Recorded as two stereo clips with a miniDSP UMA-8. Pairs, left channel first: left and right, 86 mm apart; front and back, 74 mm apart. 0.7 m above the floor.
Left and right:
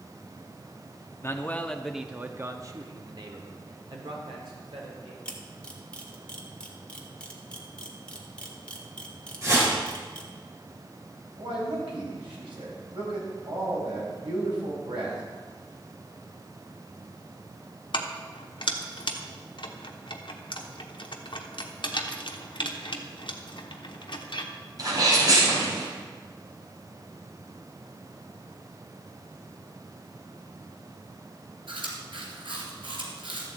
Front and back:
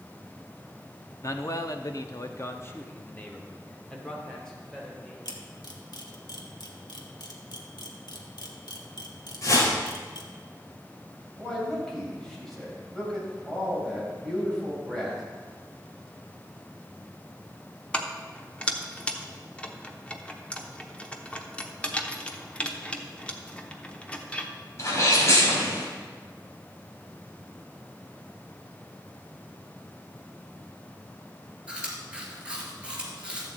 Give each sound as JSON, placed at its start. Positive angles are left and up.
{"t": 1.2, "sound": "a man speaking", "azimuth_deg": 35, "distance_m": 0.9}
{"t": 5.2, "sound": "a camera shutter", "azimuth_deg": 15, "distance_m": 1.4}
{"t": 9.4, "sound": "a whoosh", "azimuth_deg": -45, "distance_m": 4.0}
{"t": 11.4, "sound": "a man speaking", "azimuth_deg": -85, "distance_m": 4.0}
{"t": 17.9, "sound": "keys jangling", "azimuth_deg": 70, "distance_m": 0.9}
{"t": 24.8, "sound": "a sneeze", "azimuth_deg": -50, "distance_m": 3.5}
{"t": 31.7, "sound": "chewing", "azimuth_deg": -105, "distance_m": 2.5}